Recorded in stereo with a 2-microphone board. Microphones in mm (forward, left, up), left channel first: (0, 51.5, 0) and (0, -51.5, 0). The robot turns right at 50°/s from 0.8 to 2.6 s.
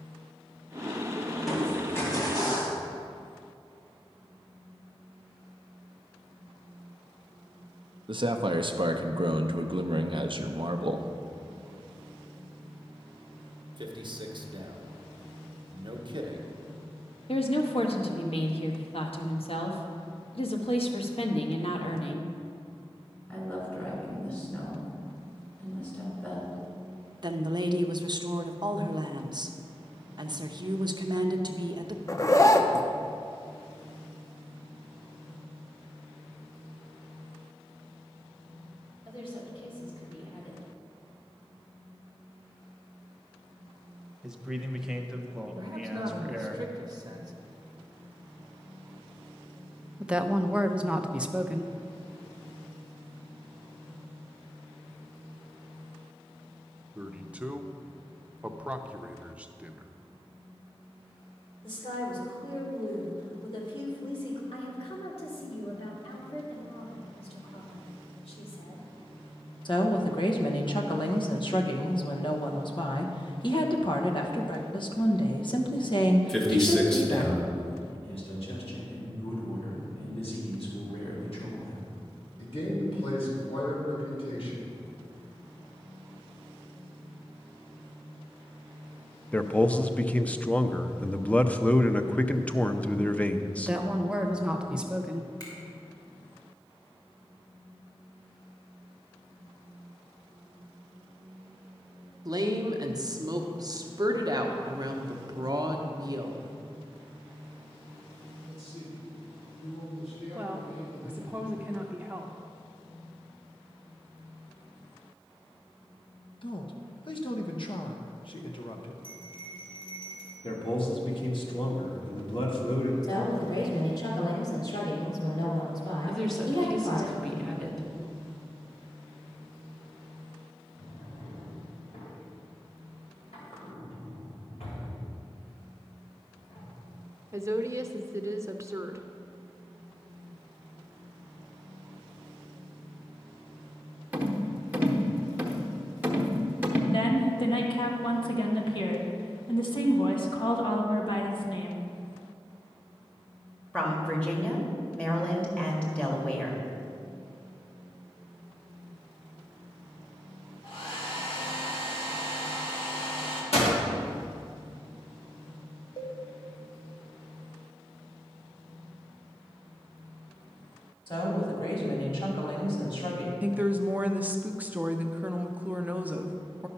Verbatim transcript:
The sapphire spark had grown to a glimmering azure marble. Fifty-six down. No kidding. There is no fortune to be made here, he thought to himself. It is a place for spending and not earning. I love driving in the snow. I must have that. Then the lady was restored of all her lands, and Sir Hugh was commanded to be at the... His breathing became difficult and he asked for air. But that one word was not to be spoken. thirty-two, a procurator's dinner. The sky was clear blue, with a few fleecy... I have come up to see you about Alfred and Robin, Mister Crawford, she said. So, with a great many chucklings and shruggings when no one was by, he had departed after breakfast one day, simply saying, Fifty-six down. His digestion in good order and disease will rarely trouble him. He gained the place quite a reputation. Their pulses became stronger, and the blood flowed in a quickened torrent through their veins. That one word was not to be spoken. Flame and smoke spurted out around the broad wheel. Well, I suppose it cannot be helped. Don't. Please don't even try, she interrupted. Their pulses became stronger, and the blood flowed in. So, with great many chucklings and shruggings when no one was by, there's such cases to be added. As odious as it is absurd. Then the nightcap once again appeared, and the same voice called Oliver by his name. From Virginia, Maryland, and Delaware. So, with a great many chucklings and shrugging. I think there's more in this spook story than Colonel McClure knows of.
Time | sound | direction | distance
1.4 | crushing | 5° right | 2 m
8.1 | a man speaking | 55° right (ahead or behind) | 0.6 m
13.8 | a man speaking | 50° right (ahead or behind) | 1.1 m
17.3 | a woman speaking | 65° left (ahead or behind) | 1.1 m
23.3 | a woman speaking | 20° left (ahead or behind) | 4 m
27.2 | a woman speaking | 45° right (ahead or behind) | 0.7 m
32.1 | a zipper | 30° left (ahead or behind) | 0.6 m
39.0 | a woman speaking | 55° left (ahead or behind) | 3.5 m
44.2 | a man speaking | 5° right (ahead or behind) | 1.0 m
45.6 | a man speaking | 40° right (ahead or behind) | 0.9 m
50.0 | a woman speaking | 10° right (ahead or behind) | 0.6 m
57.0 | a man speaking | 10° right (ahead or behind) | 0.6 m
61.6 | a woman speaking | 55° left (ahead or behind) | 2.5 m
64.5 | a woman speaking | 70° left (ahead or behind) | 2.5 m
69.7 | a woman speaking | 50° left (ahead or behind) | 1.1 m
76.3 | a man speaking | 5° left (ahead or behind) | 1.7 m
77.9 | a man speaking | 70° left (ahead or behind) | 4 m
82.4 | a man speaking | 65° left (ahead or behind) | 3.5 m
89.3 | a man speaking | 15° left (ahead or behind) | 0.5 m
93.6 | a woman speaking | 10° right (ahead or behind) | 0.9 m
95.4 | a finger snap | 40° left (ahead or behind) | 2.5 m
102.2 | a woman speaking | 40° right (ahead or behind) | 0.9 m
108.4 | a man speaking | 70° left (ahead or behind) | 3 m
110.3 | a woman speaking | 15° right (ahead or behind) | 0.6 m
116.4 | a man speaking | 55° left (ahead or behind) | 0.7 m
119.0 | a bell | 55° left (ahead or behind) | 1.9 m
120.4 | a man speaking | 55° left (ahead or behind) | 1.7 m
123.0 | a woman speaking | 45° left (ahead or behind) | 3 m
126.1 | a woman speaking | 5° left (ahead or behind) | 2 m
130.8 | a drawer | 85° left | 2.5 m
137.3 | a woman speaking | 30° right (ahead or behind) | 0.7 m
144.1 | a rattle | 20° right (ahead or behind) | 0.9 m
146.9 | a woman speaking | 50° left (ahead or behind) | 1.4 m
153.7 | a woman speaking | 10° left (ahead or behind) | 1.8 m
160.6 | a hair dryer | 55° left (ahead or behind) | 2.5 m
163.5 | a gunshot | 75° left (ahead or behind) | 2 m
166.0 | a cowbell | 45° left (ahead or behind) | 1.4 m
171.1 | a woman speaking | 50° left (ahead or behind) | 2.5 m
173.4 | a woman speaking | 15° right (ahead or behind) | 0.6 m